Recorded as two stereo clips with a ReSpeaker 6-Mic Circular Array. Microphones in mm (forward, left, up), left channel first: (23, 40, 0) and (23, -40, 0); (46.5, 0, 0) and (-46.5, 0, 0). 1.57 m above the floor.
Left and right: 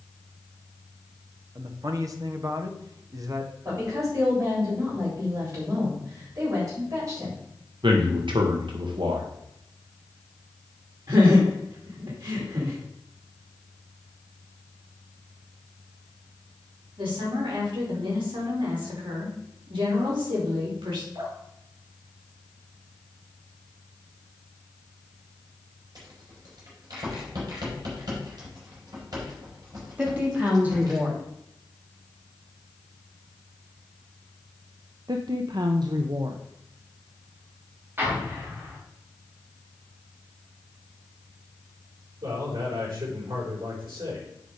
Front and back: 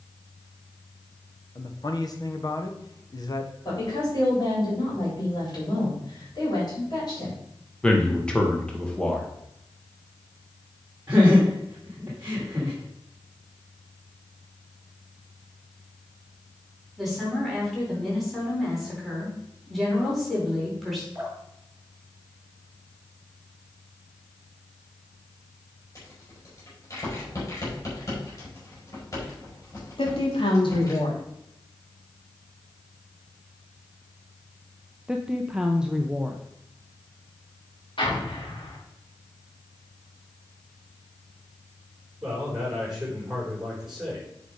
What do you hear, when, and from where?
1.6 s a man speaking: 45° right, 1.3 m
3.6 s a woman speaking: 45° right, 4 m
7.8 s a man speaking: 80° right, 1.5 m
11.1 s laughter: 110° right, 2.5 m
17.0 s a woman speaking: 90° right, 4 m
21.1 s dripping: 115° right, 4.5 m
25.9 s a rattle: 55° right, 5 m
30.0 s a woman speaking: 20° right, 2.5 m
35.1 s a woman speaking: 100° right, 0.7 m
38.0 s an explosion: 25° right, 2.5 m
42.2 s a man speaking: 95° right, 5 m